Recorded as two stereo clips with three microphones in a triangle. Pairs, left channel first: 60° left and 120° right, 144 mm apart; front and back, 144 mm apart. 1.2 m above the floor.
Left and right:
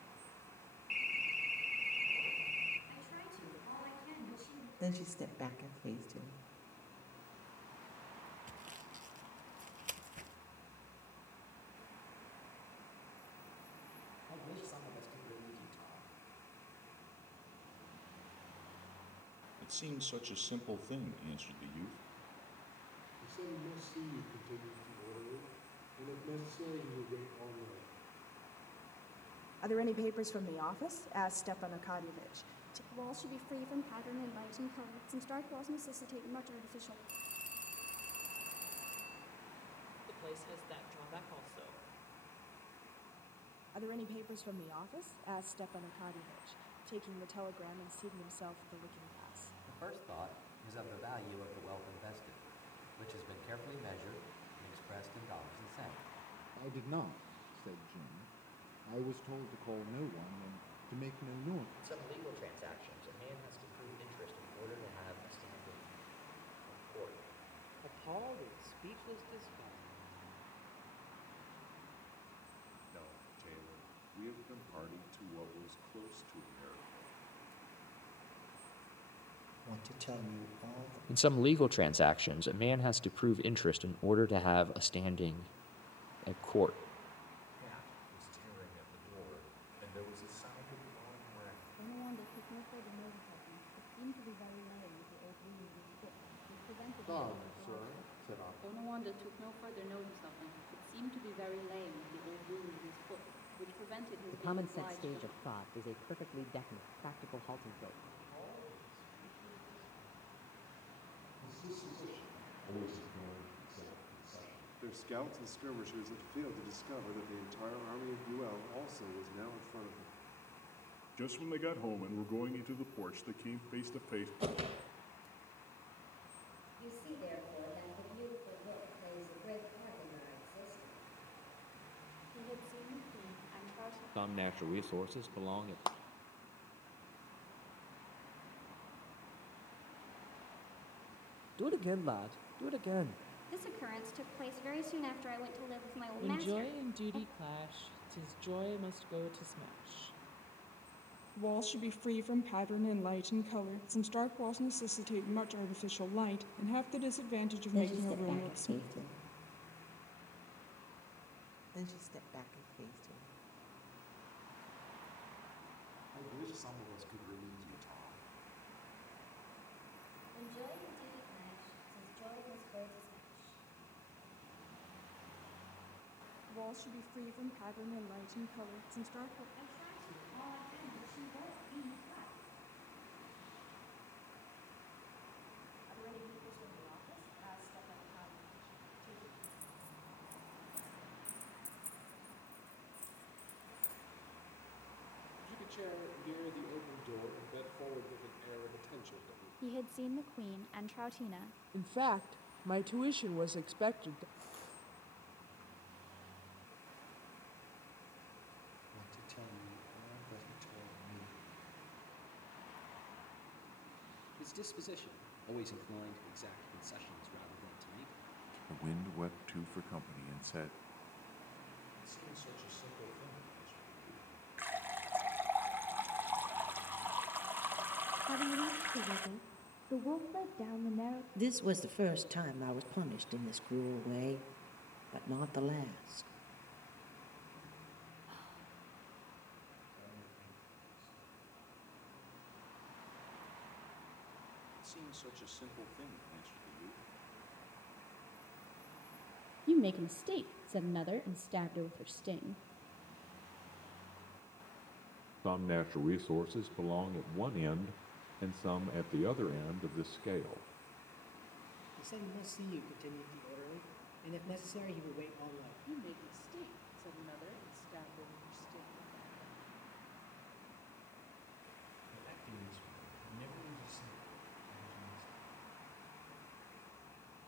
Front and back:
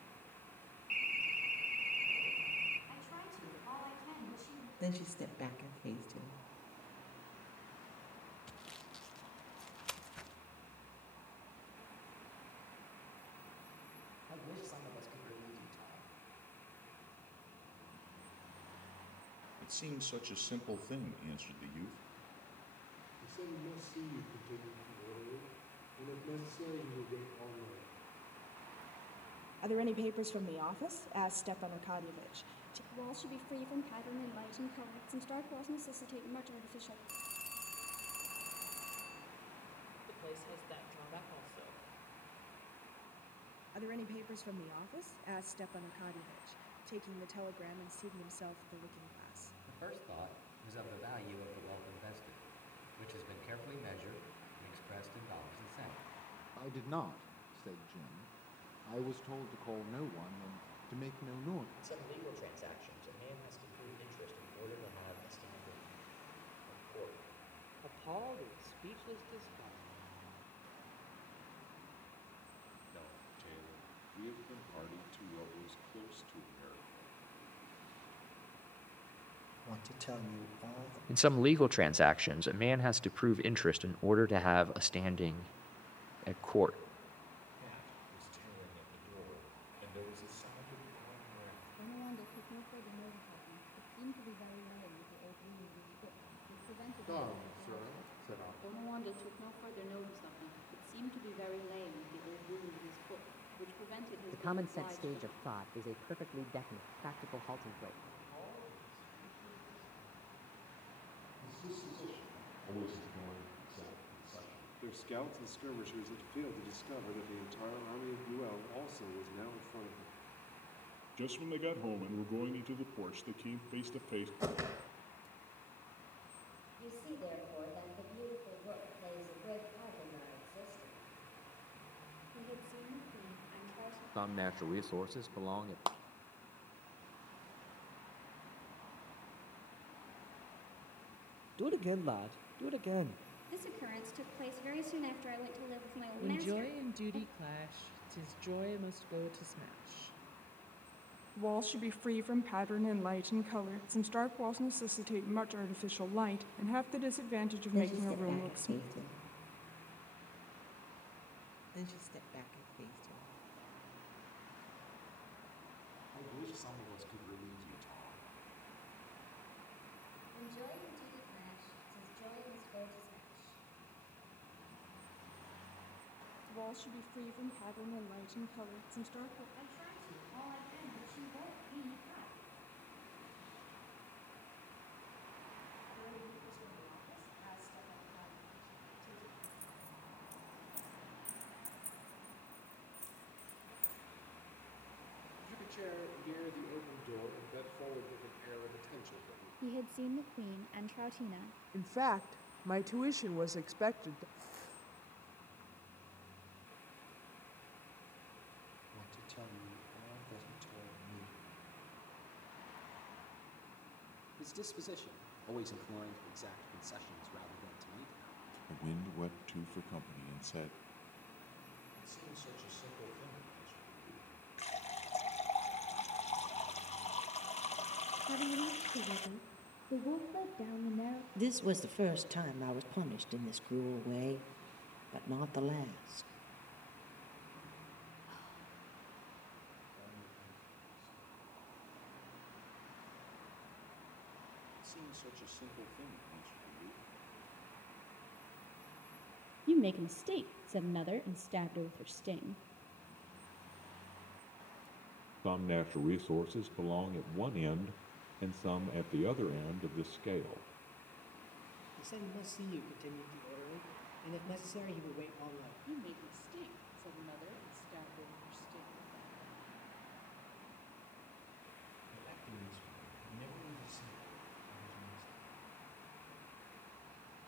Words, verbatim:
Then she stepped back and faced him. I wish some of us could believe you, Tom. It seems such a simple thing, answered the youth. He said he must see you, continued Waterloo, and if necessary, he will wait all night. Are there any papers from the office? Asked Stepan Arkadyevich. Walls should be free from pattern and light and cards, and dark walls necessitate much artificial. The place has that drawback also. Are there any papers from the office? Asked Stepan Arkadyevich, taking the telegram and seating himself at the looking glass. The first thought was of the value of the wealth invested, which has been carefully measured and expressed in dollars and cents. I did not, said Jim. I was told to call no one and to make no noise. Some legal transactions, a man has to prove interest in order to have a standing in court. Appalled and speechless disgust. No, Taylor, we have been party to what was close to a miracle. I want to tell you all. In some legal transactions, a man has to prove interest in order to have a standing at court. Bonawanda took no further notice of him. It seemed to be very lame with the old wound in his foot, which prevented his... The common sense stage of thought is a perfectly definite, practical halting point. Their scouts and skirmishers had failed to discover that the entire army of Buell also was now in front of them. Just when they got home and were going into the porch, they came face to face. You see, therefore, that the beautiful book plays a great part in our existence. He had seen the theme and partial. Some natural resources belong at. Do it again, lad. Do it again. This occurrence took place very soon after I went to live with my old when master. When joy and duty clash, 'tis joy must go to smash. Walls should be free from pattern and light and color, since dark walls necessitate much artificial light and have the disadvantage of then making a room look smooth. Then she stepped back and faced him. I wish some of us could relieve you, Tom. When joy and duty clash, since joy must go to smash. Walls should be free from pattern and light and color, since dark walls... I tried to, all I can, but she won't be cut. Are there any papers in the office? Asked Stepan Arkadyevich. Took a chair near the open door and bent forward with an air of attention. He had seen the Queen and Troutina. In fact, my tuition was expected. Tell you all that he told me. His disposition, always inclined to exact concessions rather than to make them. The wind wept too for company and said, "It seems such a simple thing." Having reached the river, the wolf led down the narrow. This was the first time I was punished in this cruel way, but not the last. Seems such a simple thing, answered the youth. You make a mistake, said another, and stabbed her with her sting. Some natural resources belong at one end and some at the other end of the scale. The son must see you, continued the orderly, and if necessary, he will wait all night. You make a mistake, said another, and stabbed her with her sting. Electing this one, never understand.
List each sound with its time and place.
0.9 s an alarm: 150° left, 2.5 m
2.9 s a woman speaking: 70° left, 9 m
4.8 s a woman speaking: 10° right, 1.9 m
8.5 s sawing: 85° right, 0.8 m
14.3 s a man speaking: 115° left, 7 m
19.6 s a man speaking: 160° right, 1.6 m
23.2 s a man speaking: 45° right, 3.5 m
29.6 s a woman speaking: 130° left, 1.4 m
32.9 s a woman speaking: 50° right, 2.5 m
37.1 s a phone ringing: 90° left, 1.6 m
40.1 s a woman speaking: 30° right, 3.5 m
43.7 s a woman speaking: 175° right, 0.9 m
49.7 s a man speaking: 170° left, 2.5 m
56.6 s a man speaking: 95° right, 0.6 m
61.8 s a man speaking: 40° right, 5.5 m
67.8 s a man speaking: 140° right, 1.3 m
72.9 s a man speaking: 50° right, 2.5 m
79.7 s a man speaking: 75° right, 2 m
81.1 s a man speaking: 95° left, 0.5 m
87.6 s a man speaking: 130° left, 6 m
91.8 s a woman speaking: 20° left, 1.4 m
97.1 s a man speaking: 5° left, 3.5 m
98.6 s a woman speaking: 40° right, 3.5 m
104.3 s a man speaking: 110° left, 0.6 m
108.0 s a man speaking: 35° left, 6 m
111.4 s a man speaking: 55° left, 6 m
114.8 s a man speaking: 50° right, 2.5 m
121.2 s a man speaking: 130° left, 1.3 m
124.4 s a whoosh: 125° right, 1.1 m
126.8 s a woman speaking: 65° left, 6.5 m
132.3 s a woman speaking: 145° left, 4.5 m
134.2 s a man speaking: 125° right, 0.8 m
135.9 s a clap: 120° left, 0.7 m
141.6 s a man speaking: 160° right, 0.5 m
143.5 s a woman speaking: 145° left, 4 m
146.2 s a woman speaking: 170° right, 0.9 m
151.4 s a woman speaking: 100° left, 1.2 m
157.7 s a woman speaking: 5° left, 3 m
161.7 s a woman speaking: 10° right, 1.8 m
166.1 s a man speaking: 55° right, 3.5 m
170.3 s a woman speaking: 15° right, 7.5 m
176.5 s a woman speaking: 50° right, 1.8 m
179.6 s a woman speaking: 100° left, 8 m
185.9 s a woman speaking: 20° right, 8 m
189.4 s keys jangling: 135° left, 8 m
195.5 s a man speaking: 15° left, 4 m
199.6 s a woman speaking: 150° left, 0.5 m
201.7 s a woman speaking: 130° right, 0.5 m
204.3 s crushing: 110° left, 9.5 m
208.9 s a man speaking: 50° left, 3.5 m
214.4 s a man speaking: 70° left, 2 m
218.7 s a man speaking: 45° right, 1.0 m
222.0 s a man speaking: 35° left, 4.5 m
224.6 s a running tap: 45° right, 0.6 m
228.3 s a woman speaking: 20° right, 1.9 m
231.3 s a woman speaking: 145° right, 0.9 m
238.3 s whispering: 45° right, 4 m
239.8 s a man speaking: 65° left, 9 m
244.8 s a man speaking: 150° left, 3 m
249.7 s a woman speaking: 160° right, 0.6 m
255.4 s a man speaking: 170° right, 0.7 m
262.0 s a man speaking: 35° left, 2.5 m
265.9 s a woman speaking: 125° left, 3 m
272.1 s a man speaking: 30° left, 5.5 m